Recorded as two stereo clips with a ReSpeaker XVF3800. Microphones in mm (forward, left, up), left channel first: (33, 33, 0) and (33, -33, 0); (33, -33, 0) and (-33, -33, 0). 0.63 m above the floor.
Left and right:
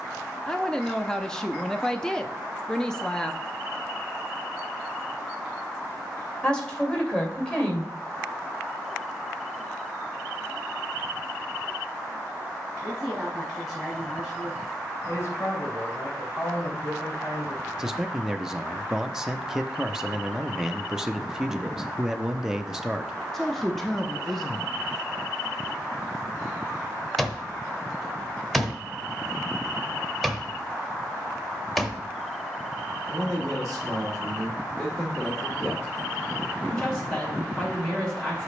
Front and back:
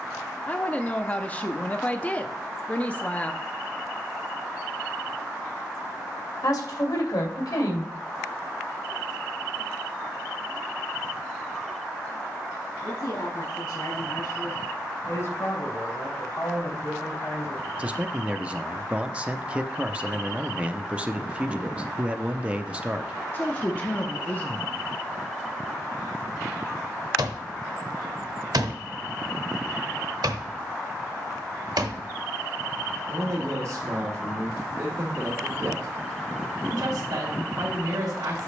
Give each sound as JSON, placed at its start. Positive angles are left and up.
{"t": 0.5, "sound": "a woman speaking", "azimuth_deg": 25, "distance_m": 0.5}
{"t": 6.4, "sound": "a woman speaking", "azimuth_deg": 15, "distance_m": 2.5}
{"t": 12.8, "sound": "a woman speaking", "azimuth_deg": 0, "distance_m": 3.5}
{"t": 15.1, "sound": "a man speaking", "azimuth_deg": 40, "distance_m": 3.5}
{"t": 17.8, "sound": "a man speaking", "azimuth_deg": -160, "distance_m": 0.6}
{"t": 23.3, "sound": "a man speaking", "azimuth_deg": 10, "distance_m": 0.7}
{"t": 27.2, "sound": "an alarm clock", "azimuth_deg": 180, "distance_m": 0.9}
{"t": 33.1, "sound": "a man speaking", "azimuth_deg": 165, "distance_m": 2.0}
{"t": 36.7, "sound": "a woman speaking", "azimuth_deg": 170, "distance_m": 3.0}